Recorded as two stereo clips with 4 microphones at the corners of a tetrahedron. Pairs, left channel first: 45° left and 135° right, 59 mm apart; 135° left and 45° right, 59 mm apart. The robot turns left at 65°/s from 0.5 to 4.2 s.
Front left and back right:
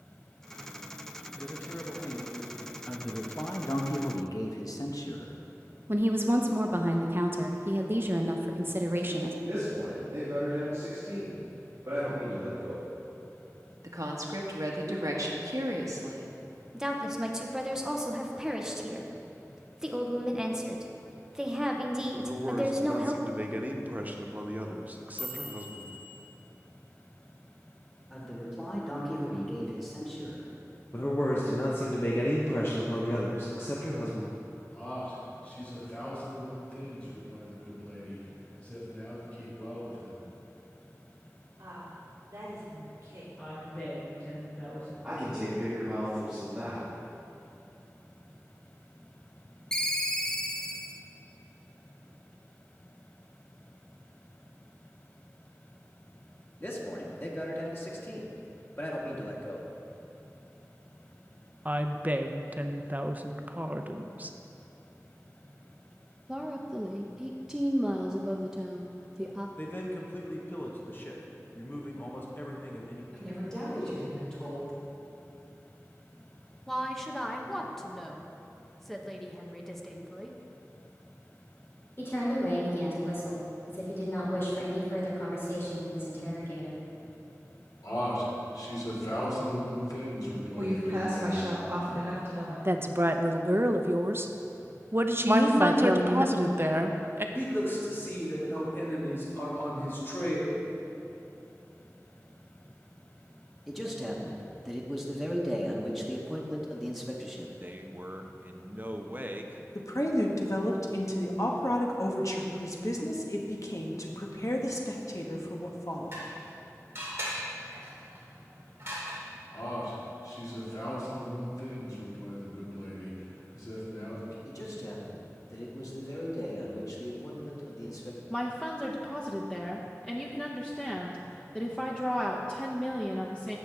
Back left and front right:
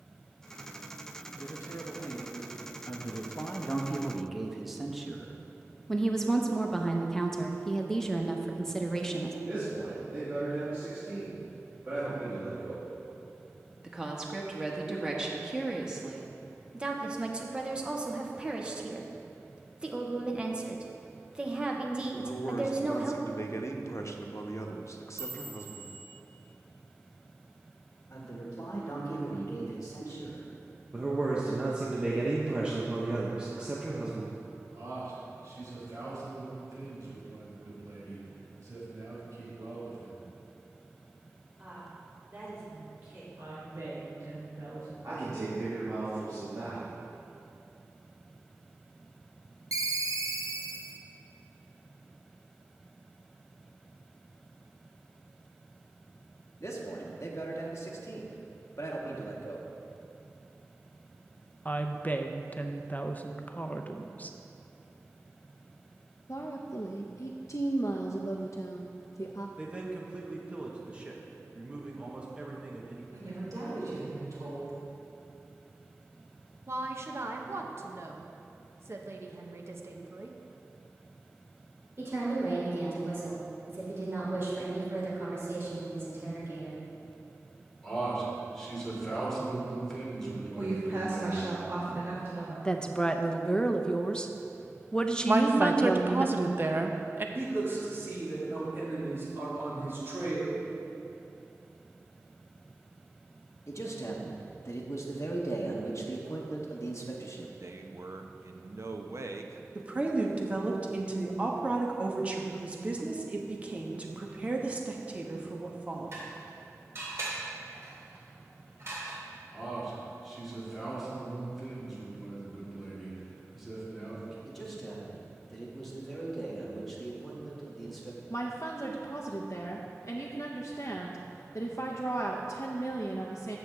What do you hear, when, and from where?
1.4 s a man speaking: 120° left, 0.9 m; by 2.8 s 30° left, 0.9 m
2.9 s a man speaking: 130° left, 0.9 m; by 5.4 s 40° left, 0.9 m
5.9 s a woman speaking: 145° right, 0.8 m
9.4 s a man speaking: 95° right, 2.5 m
13.8 s a woman speaking: 120° right, 1.3 m
16.7 s a woman speaking: 70° right, 0.8 m
22.2 s a man speaking: 165° left, 0.9 m
25.2 s a chime: 15° right, 3 m
28.1 s a man speaking: 115° left, 1.5 m
30.9 s a man speaking: 15° left, 0.9 m
34.7 s a man speaking: 20° right, 3.5 m
41.6 s a woman speaking: 100° right, 3 m
43.4 s a woman speaking: 20° right, 3 m
45.0 s a man speaking: 55° right, 3 m
49.7 s a ringtone: 30° right, 0.6 m
56.6 s a man speaking: 100° left, 1.5 m
61.6 s a woman speaking: straight behind, 0.5 m
66.3 s a woman speaking: 145° left, 0.5 m
69.6 s a man speaking: 15° left, 1.0 m
73.1 s a woman speaking: 35° right, 3.5 m
76.7 s a woman speaking: 40° right, 0.9 m
82.0 s a woman speaking: straight ahead, 3 m
87.8 s a man speaking: 55° left, 2.5 m
90.6 s a woman speaking: 90° right, 1.1 m
92.7 s a woman speaking: 155° right, 0.6 m
95.3 s a woman speaking: 90° right, 0.7 m
97.3 s a man speaking: straight ahead, 2.5 m
103.7 s a man speaking: 135° left, 0.9 m
107.6 s a man speaking: 75° right, 0.7 m
109.8 s a woman speaking: 20° left, 1.1 m
116.1 s dishes clattering: 85° right, 2.5 m
119.5 s a man speaking: 40° left, 3 m
124.5 s a man speaking: 50° left, 2.0 m
128.3 s a woman speaking: 115° left, 0.6 m